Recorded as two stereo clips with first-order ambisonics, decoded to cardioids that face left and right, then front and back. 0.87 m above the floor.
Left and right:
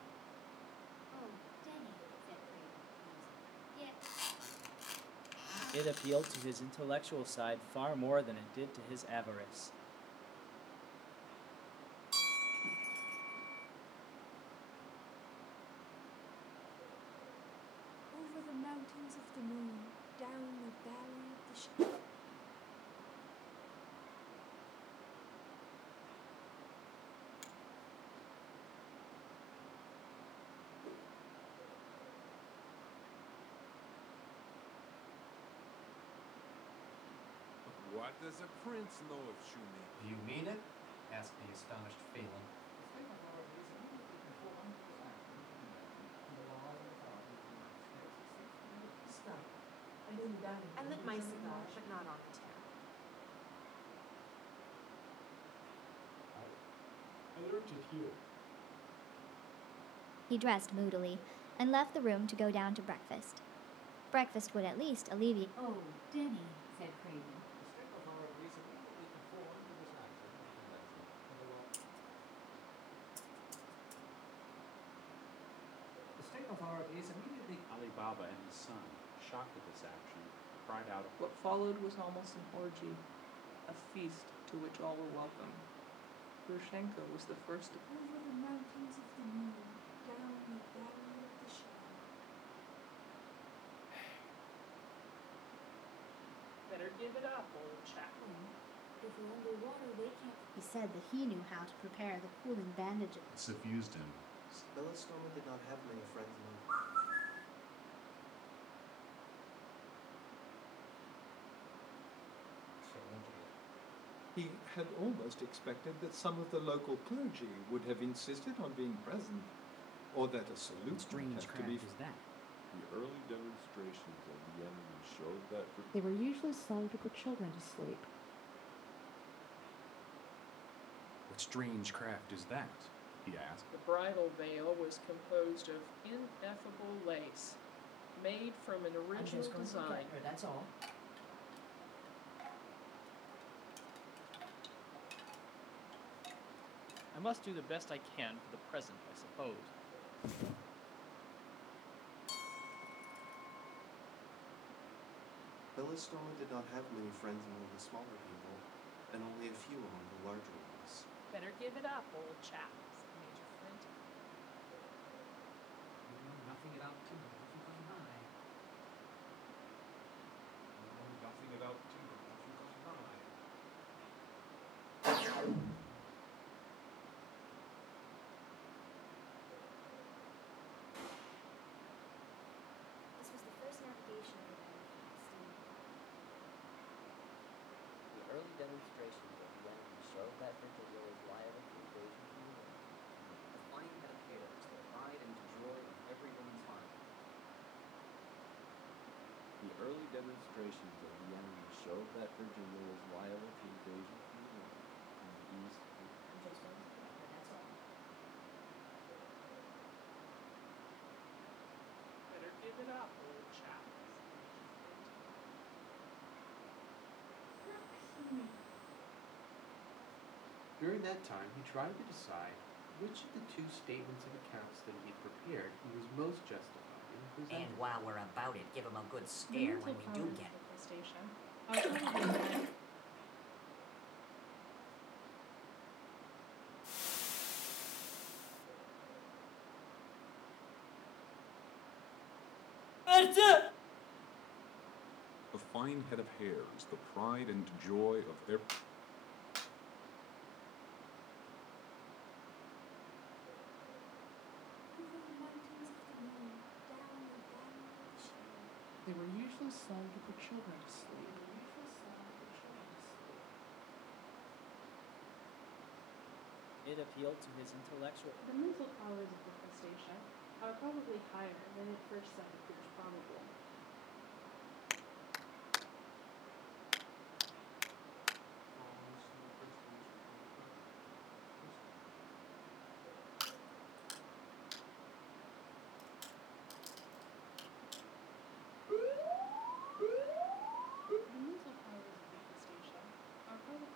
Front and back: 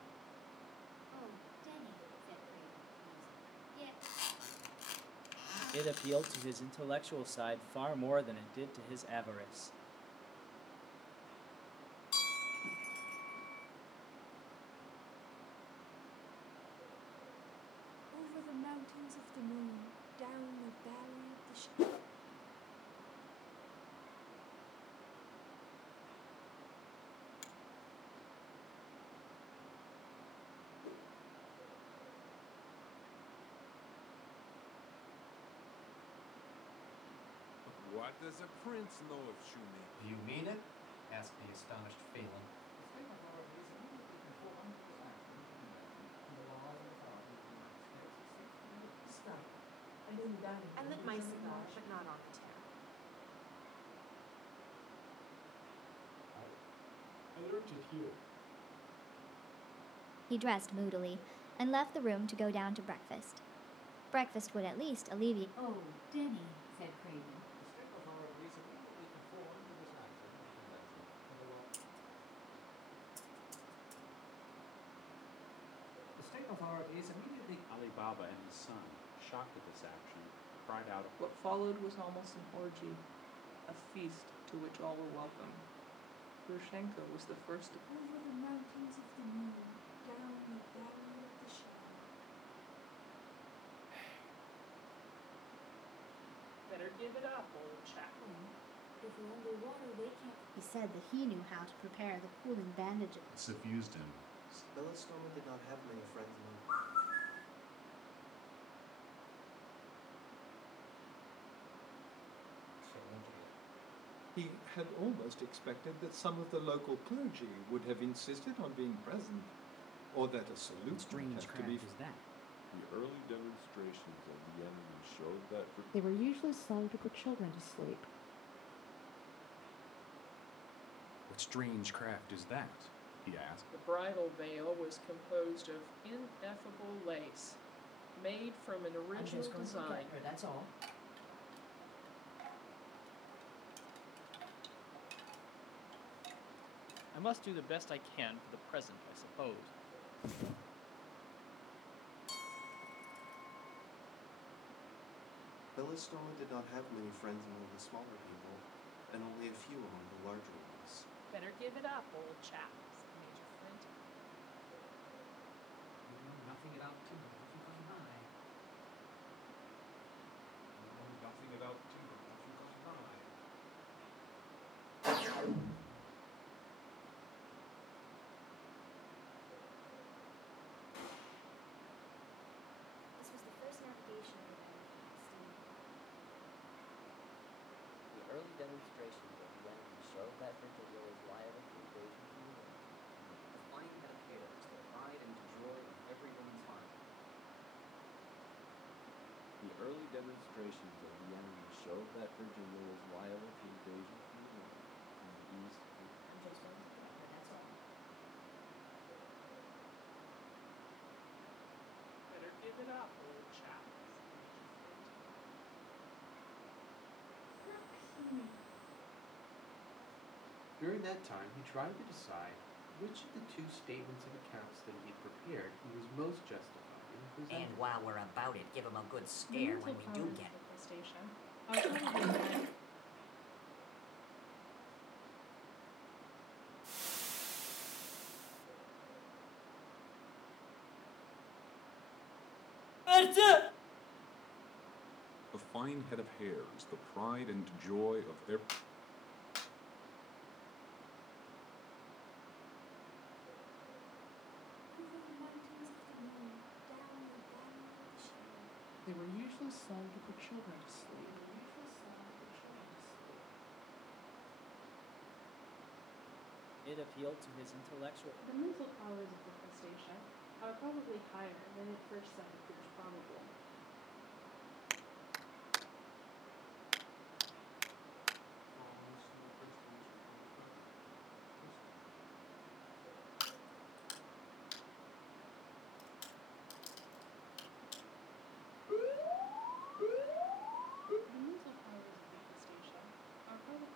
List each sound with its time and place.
1.1 s a woman speaking: 150° right, 3 m
4.0 s a squeak: 15° left, 1.6 m
5.7 s a man speaking: 130° right, 0.7 m
12.1 s a bell: 30° right, 8 m
18.1 s a woman speaking: straight behind, 1.0 m
21.8 s a whoosh: 35° right, 0.6 m
27.4 s a finger snap: 10° right, 1.6 m
30.8 s a whoosh: 40° right, 2.5 m
37.7 s a man speaking: 20° right, 0.8 m
40.0 s a man speaking: 30° right, 5 m
42.8 s a man speaking: 60° right, 7.5 m
49.0 s a woman speaking: 35° right, 6 m
50.8 s a woman speaking: 165° right, 2 m
56.4 s a man speaking: 140° right, 5 m
60.3 s a woman speaking: 110° right, 0.5 m
65.6 s a woman speaking: 50° right, 7.5 m
67.6 s a man speaking: 80° right, 4 m
71.7 s scissors: 110° right, 2 m
76.2 s a man speaking: straight ahead, 2.5 m
77.7 s a man speaking: 25° right, 1.1 m
81.2 s a woman speaking: 130° right, 1.8 m
87.9 s a woman speaking: 50° right, 9.5 m
93.9 s whispering: 125° left, 0.9 m
96.7 s a woman speaking: 135° right, 4 m
98.2 s a woman speaking: 95° right, 2.5 m
100.6 s a woman speaking: 165° right, 1.3 m
103.3 s a man speaking: 145° right, 4 m
104.7 s a man speaking: 130° right, 3 m
106.7 s a bird: 50° right, 6 m
112.8 s a man speaking: 165° right, 2 m
114.4 s a man speaking: 165° right, 1.3 m
120.9 s a man speaking: 140° right, 0.7 m
122.7 s a man speaking: 10° right, 1.1 m
125.9 s a woman speaking: 5° left, 0.7 m
131.3 s a man speaking: 25° right, 0.9 m
133.7 s a woman speaking: 85° left, 1.1 m
139.1 s a woman speaking: 60° right, 7 m
140.8 s a chime: 155° right, 2 m
147.1 s a man speaking: straight ahead, 0.6 m
150.2 s a thud: 55° left, 0.8 m
152.3 s a bell: 70° left, 1.5 m
155.7 s a man speaking: 40° right, 2 m
161.3 s a woman speaking: 165° right, 0.9 m
166.1 s a man speaking: 40° right, 8 m
170.8 s a man speaking: 55° right, 3.5 m
175.0 s a whoosh: 100° right, 4 m
180.9 s a gunshot: 40° right, 4.5 m
183.2 s a woman speaking: 135° right, 2.5 m
188.1 s a man speaking: 65° left, 1.4 m
193.5 s a man speaking: 125° right, 4.5 m
199.6 s a man speaking: 75° right, 1.5 m
206.3 s a woman speaking: 55° right, 4 m
212.3 s a woman speaking: 60° right, 3 m
217.5 s a child speaking: 30° right, 3 m
220.8 s a man speaking: 95° right, 3 m
227.5 s a man speaking: straight ahead, 2 m
229.5 s a woman speaking: 55° right, 1.9 m
231.7 s a splash: 160° right, 2.0 m
236.8 s frying: 120° left, 1.0 m
243.1 s a scream: 45° left, 0.9 m
245.5 s a man speaking: 85° left, 0.9 m
248.7 s a clap: 45° right, 3 m
254.9 s a woman speaking: 145° right, 3 m
259.1 s a woman speaking: 75° right, 1.7 m
261.2 s a woman speaking: 120° right, 3.5 m
266.9 s a man speaking: 90° left, 0.8 m
268.4 s a woman speaking: 110° right, 2 m
274.9 s a clap: 145° left, 0.7 m
278.6 s a man speaking: 55° right, 6 m
283.4 s a crack: 20° right, 3 m
288.9 s an alarm: 50° right, 8.5 m
291.3 s a woman speaking: 170° right, 1.5 m